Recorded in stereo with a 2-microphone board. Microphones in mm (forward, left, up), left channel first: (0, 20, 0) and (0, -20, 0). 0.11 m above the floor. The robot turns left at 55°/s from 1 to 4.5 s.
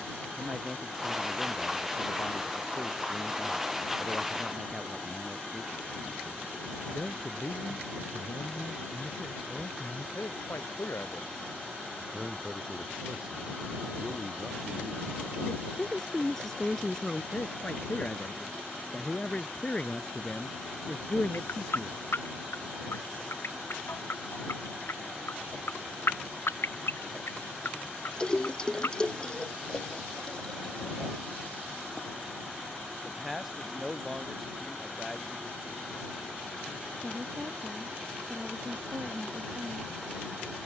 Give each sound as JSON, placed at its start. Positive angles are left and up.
{"t": 0.4, "sound": "a man speaking", "azimuth_deg": -170}
{"t": 6.9, "sound": "a man speaking", "side_deg": 30}
{"t": 10.2, "sound": "a man speaking", "side_deg": 80}
{"t": 12.0, "sound": "a man speaking", "side_deg": -15}
{"t": 15.5, "sound": "a woman speaking", "side_deg": 10}
{"t": 17.3, "sound": "a man speaking", "side_deg": 25}
{"t": 21.3, "sound": "a running tap", "side_deg": 80}
{"t": 28.2, "sound": "a splash", "side_deg": 20}
{"t": 33.0, "sound": "a man speaking", "side_deg": 5}
{"t": 37.0, "sound": "a woman speaking", "side_deg": -55}